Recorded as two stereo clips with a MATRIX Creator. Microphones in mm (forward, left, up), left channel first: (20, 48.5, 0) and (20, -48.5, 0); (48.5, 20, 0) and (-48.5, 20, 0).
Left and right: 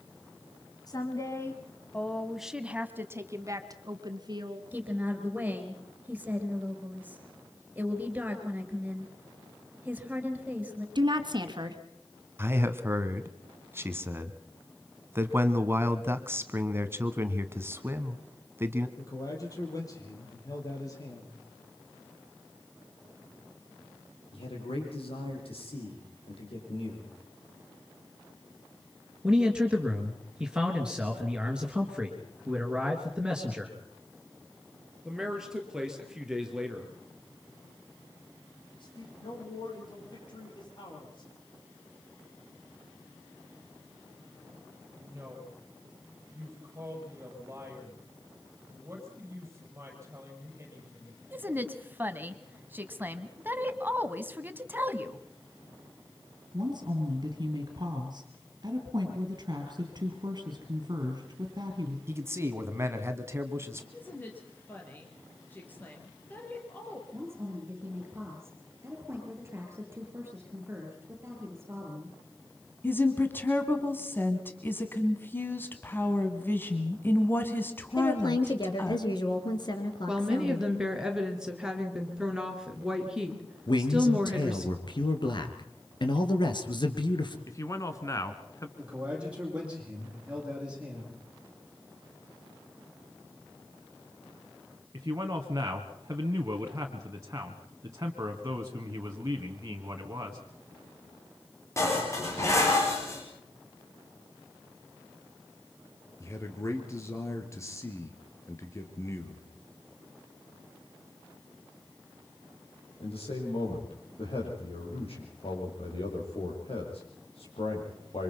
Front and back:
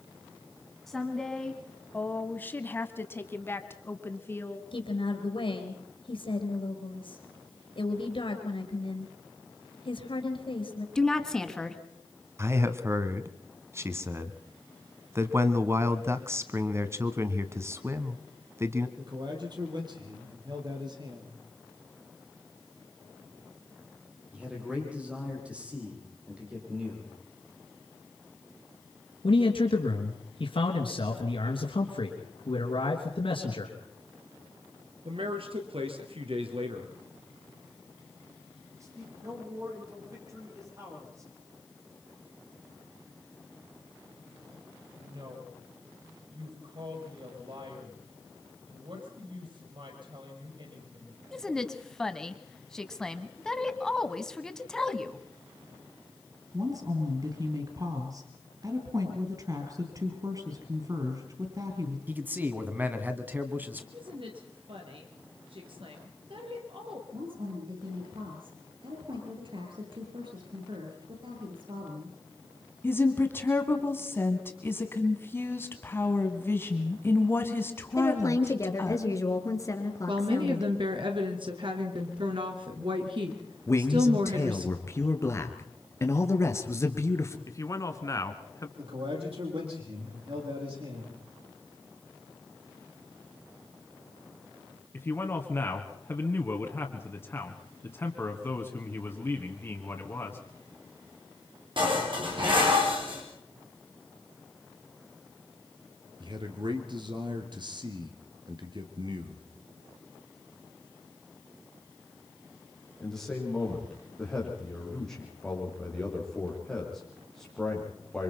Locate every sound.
0.9 s a woman speaking: 85° left, 1.5 m; by 4.6 s 65° right, 2 m
4.7 s a woman speaking: 20° right, 4 m
10.9 s a woman speaking: 85° right, 2.0 m
12.4 s a man speaking: 140° right, 1.3 m
19.0 s a man speaking: 140° left, 4.5 m
24.3 s a man speaking: 100° left, 6.5 m
29.2 s a man speaking: 10° right, 3 m
35.0 s a man speaking: 175° right, 3 m
38.8 s a man speaking: 125° left, 9.5 m
45.0 s a woman speaking: 150° right, 6.5 m
51.3 s a woman speaking: 75° right, 1.1 m
56.5 s a woman speaking: 130° right, 3.5 m
62.1 s a man speaking: 125° right, 1.8 m
63.9 s a woman speaking: 160° left, 4.5 m
67.1 s a woman speaking: 155° right, 9.5 m
72.8 s a woman speaking: 45° left, 1.8 m
78.0 s a woman speaking: 50° left, 3 m
80.1 s a woman speaking: 170° right, 3 m
83.7 s a man speaking: 60° left, 2.5 m
87.5 s a man speaking: 45° left, 2 m
88.8 s a man speaking: 165° right, 8 m
94.9 s a man speaking: 50° right, 1.5 m
101.8 s dishes clattering: 150° left, 6.5 m
106.2 s a man speaking: 145° left, 3 m
113.0 s a man speaking: 85° left, 7 m